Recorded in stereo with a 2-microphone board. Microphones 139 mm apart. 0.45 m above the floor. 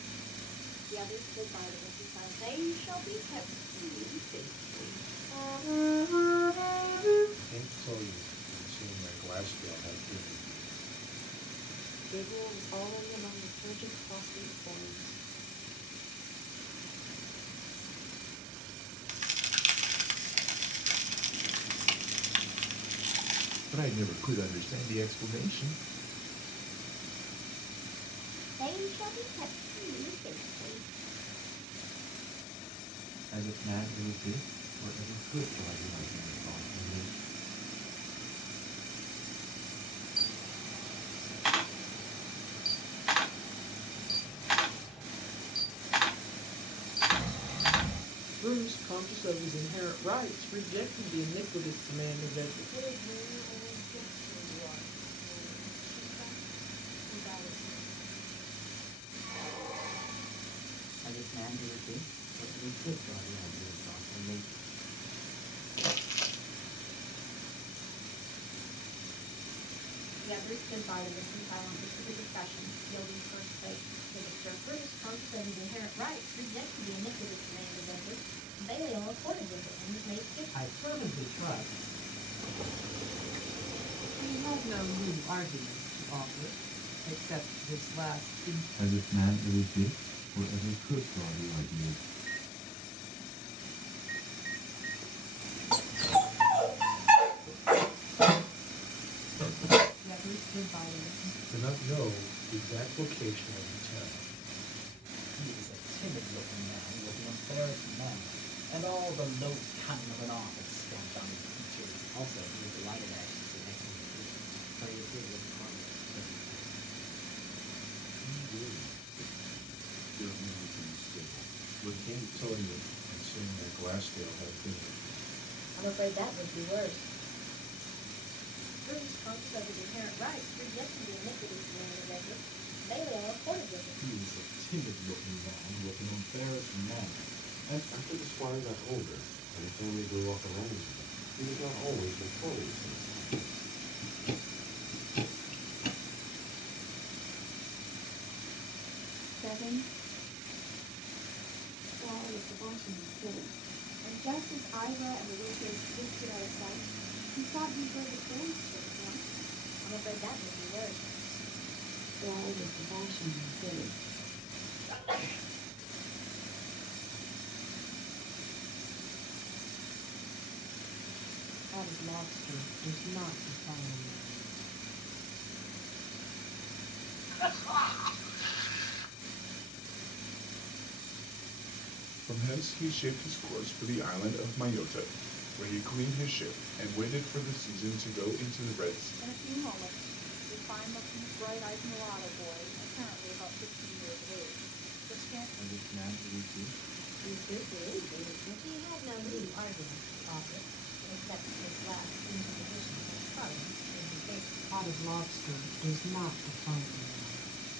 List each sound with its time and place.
0.9 s a woman speaking: 30° right (ahead or behind), 1.1 m
2.4 s a woman speaking: 15° left (ahead or behind), 1.0 m
5.3 s a flute: 15° left (ahead or behind), 0.9 m
7.3 s a man speaking: 5° right (ahead or behind), 1.6 m
12.1 s a woman speaking: 45° left (ahead or behind), 1.2 m
19.1 s a crack: 55° right (ahead or behind), 0.6 m
23.7 s a man speaking: 20° right (ahead or behind), 0.7 m
28.6 s a woman speaking: 20° right (ahead or behind), 0.8 m
33.3 s a man speaking: 35° right (ahead or behind), 1.7 m
40.2 s a camera shutter: centre (ahead or behind), 0.9 m
47.1 s snoring: 5° left (ahead or behind), 1.9 m
48.4 s a woman speaking: 30° right (ahead or behind), 0.9 m
52.7 s a woman speaking: 25° left (ahead or behind), 1.0 m
59.2 s a squeak: 15° right (ahead or behind), 1.0 m
61.0 s a man speaking: 15° left (ahead or behind), 1.1 m
65.8 s crumpling: 25° left (ahead or behind), 0.6 m
70.2 s a woman speaking: 35° left (ahead or behind), 1.4 m
74.6 s a woman speaking: 5° right (ahead or behind), 2 m
80.5 s a man speaking: 45° left (ahead or behind), 1.9 m
82.4 s boiling: 30° right (ahead or behind), 1.0 m
84.1 s a woman speaking: 20° right (ahead or behind), 1.3 m
88.8 s a man speaking: 30° left (ahead or behind), 1.5 m
92.2 s a microwave: 10° right (ahead or behind), 0.5 m
95.7 s a dog barking: 10° right (ahead or behind), 1.2 m
100.0 s a woman speaking: 30° left (ahead or behind), 1.4 m
101.5 s a man speaking: 10° left (ahead or behind), 1.1 m
105.4 s a man speaking: 45° right (ahead or behind), 1.7 m
112.1 s a man speaking: 15° right (ahead or behind), 1.0 m
118.2 s a man speaking: 5° right (ahead or behind), 0.8 m
121.9 s a man speaking: 40° right (ahead or behind), 1.3 m
125.8 s a woman speaking: 40° right (ahead or behind), 1.8 m
128.9 s a woman speaking: 20° left (ahead or behind), 1.2 m
134.0 s a man speaking: 50° left (ahead or behind), 1.7 m
137.9 s a man speaking: 35° right (ahead or behind), 1.6 m
143.3 s ticking: 75° left (ahead or behind), 1.2 m
149.2 s a woman speaking: centre (ahead or behind), 1.1 m
152.0 s a woman speaking: 35° right (ahead or behind), 1.1 m
154.0 s a woman speaking: 30° right (ahead or behind), 0.9 m
159.8 s a woman speaking: centre (ahead or behind), 1.6 m
162.2 s a woman speaking: 35° right (ahead or behind), 0.9 m
164.9 s a sneeze: 40° right (ahead or behind), 1.6 m
171.7 s a woman speaking: 15° right (ahead or behind), 1.2 m
177.3 s a cough: 30° left (ahead or behind), 0.8 m
182.3 s a man speaking: 5° left (ahead or behind), 1.0 m
189.2 s a woman speaking: centre (ahead or behind), 1.0 m
195.6 s a man speaking: centre (ahead or behind), 0.7 m
197.2 s a woman speaking: 25° left (ahead or behind), 0.8 m
198.6 s a woman speaking: 30° right (ahead or behind), 1.2 m
204.7 s a woman speaking: 5° left (ahead or behind), 1.9 m